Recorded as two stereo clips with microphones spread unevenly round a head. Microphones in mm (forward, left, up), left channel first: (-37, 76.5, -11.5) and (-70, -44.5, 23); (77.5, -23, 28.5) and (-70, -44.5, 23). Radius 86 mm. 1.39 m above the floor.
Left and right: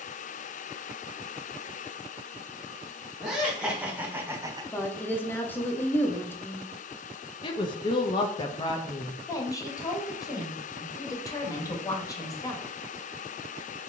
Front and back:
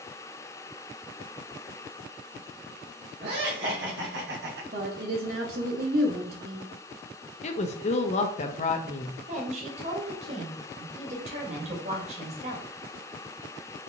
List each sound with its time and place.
3.2 s laughter: 165° left, 2.0 m; by 4.6 s 165° right, 0.8 m
4.7 s a woman speaking: 150° left, 0.9 m
7.4 s a woman speaking: 45° left, 0.5 m
9.3 s a woman speaking: 135° left, 1.1 m